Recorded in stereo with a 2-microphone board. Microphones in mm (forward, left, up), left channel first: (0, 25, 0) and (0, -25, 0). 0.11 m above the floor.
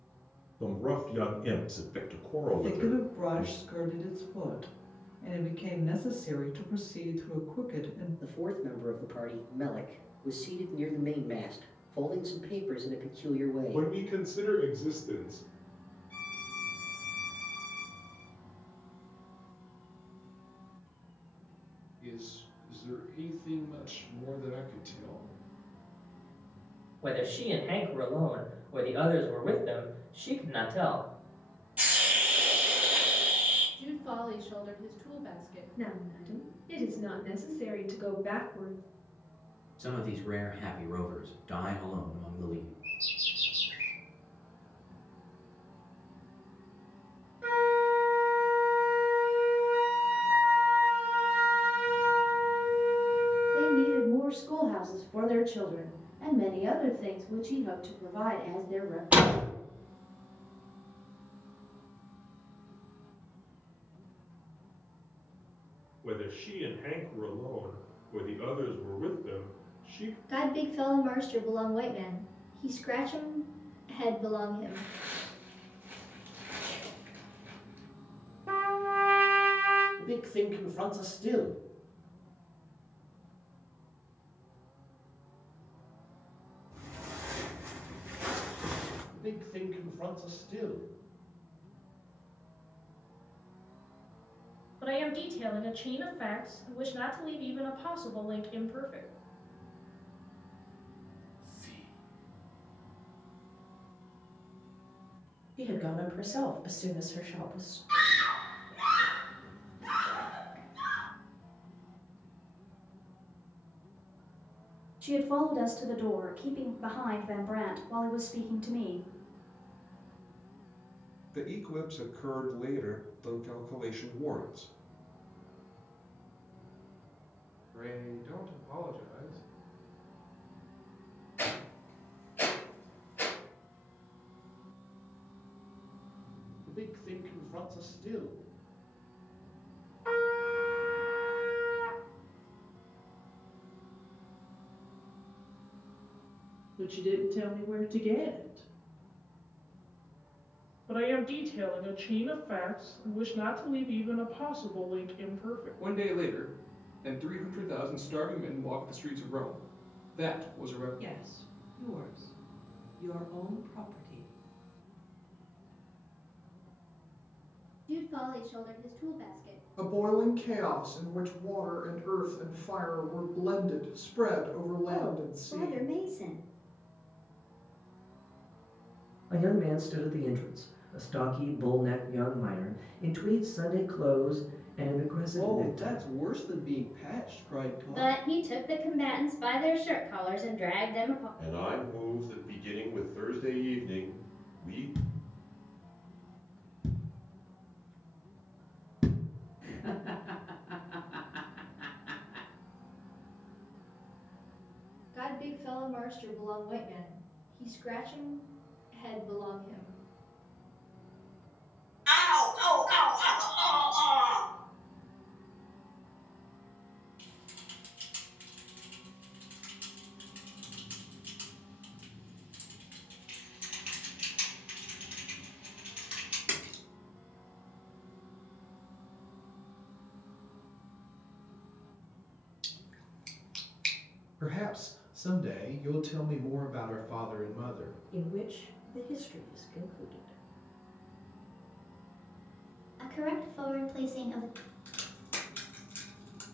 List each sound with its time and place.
0.6 s a man speaking: 15° left (ahead or behind), 1.2 m
2.5 s a woman speaking: 25° left (ahead or behind), 1.2 m
8.2 s a man speaking: 15° left (ahead or behind), 1.3 m
13.7 s a man speaking: 5° left (ahead or behind), 1.5 m
16.1 s a violin: 35° left (ahead or behind), 1.2 m
22.0 s a man speaking: 25° left (ahead or behind), 2.0 m
27.0 s a man speaking: 25° right (ahead or behind), 2.0 m
31.8 s a hiss: 30° right (ahead or behind), 1.1 m
33.8 s a woman speaking: 10° right (ahead or behind), 1.3 m
35.8 s a woman speaking: 25° left (ahead or behind), 1.4 m
39.8 s a man speaking: 20° left (ahead or behind), 1.5 m
42.8 s a bird: 75° right (ahead or behind), 1.0 m
47.4 s a flute: 30° right (ahead or behind), 0.7 m
53.5 s a woman speaking: 5° left (ahead or behind), 1.4 m
59.1 s a door slam: 25° right (ahead or behind), 2.0 m
66.0 s a man speaking: 30° right (ahead or behind), 1.7 m
70.3 s a woman speaking: 20° left (ahead or behind), 1.1 m
74.7 s tearing paper: 45° right (ahead or behind), 0.8 m
78.5 s a trumpet: 45° right (ahead or behind), 0.5 m
80.0 s a man speaking: 20° left (ahead or behind), 1.5 m
86.7 s footsteps: 80° right, 1.6 m; by 89.0 s 10° right (ahead or behind), 1.4 m
89.1 s a man speaking: 30° right (ahead or behind), 1.8 m
94.8 s a woman speaking: 20° left (ahead or behind), 1.1 m
101.1 s whispering: 30° right (ahead or behind), 1.3 m
105.6 s a woman speaking: 25° left (ahead or behind), 1.6 m
107.9 s a scream: 10° left (ahead or behind), 1.5 m
115.0 s a woman speaking: 25° right (ahead or behind), 2.0 m
121.3 s a man speaking: 15° left (ahead or behind), 1.1 m
127.7 s a man speaking: 25° right (ahead or behind), 1.5 m
131.4 s a whoosh: 40° left (ahead or behind), 0.5 m
136.7 s a man speaking: 5° left (ahead or behind), 1.2 m
140.1 s a trumpet: 20° left (ahead or behind), 0.8 m
146.8 s a woman speaking: 35° right (ahead or behind), 1.9 m
150.9 s a woman speaking: 10° left (ahead or behind), 1.5 m
155.8 s a man speaking: 25° right (ahead or behind), 1.6 m
161.0 s a woman speaking: 25° right (ahead or behind), 1.8 m
167.9 s a woman speaking: 45° right (ahead or behind), 1.7 m
169.8 s a woman speaking: 30° left (ahead or behind), 1.4 m
174.9 s a woman speaking: 15° right (ahead or behind), 2.0 m
179.3 s a man speaking: 5° right (ahead or behind), 1.4 m
185.3 s a woman speaking: 5° left (ahead or behind), 1.5 m
187.9 s a woman speaking: 20° left (ahead or behind), 1.1 m
191.4 s a man speaking: 25° left (ahead or behind), 1.5 m
194.9 s a thud: 10° right (ahead or behind), 0.6 m
199.6 s laughter: 30° left (ahead or behind), 1.4 m
205.1 s a woman speaking: 30° left (ahead or behind), 1.7 m
212.1 s a shout: 15° right (ahead or behind), 1.5 m
217.2 s typing on a keyboard: 40° right (ahead or behind), 1.4 m
223.3 s typing on a keyboard: 25° right (ahead or behind), 1.7 m
226.5 s a splash: 50° right (ahead or behind), 0.6 m
232.6 s a splash: 5° left (ahead or behind), 1.1 m
234.4 s a man speaking: 15° right (ahead or behind), 1.2 m
238.1 s a woman speaking: 20° left (ahead or behind), 1.1 m
243.0 s a woman speaking: 15° left (ahead or behind), 1.1 m
244.6 s a crack: 45° left (ahead or behind), 1.1 m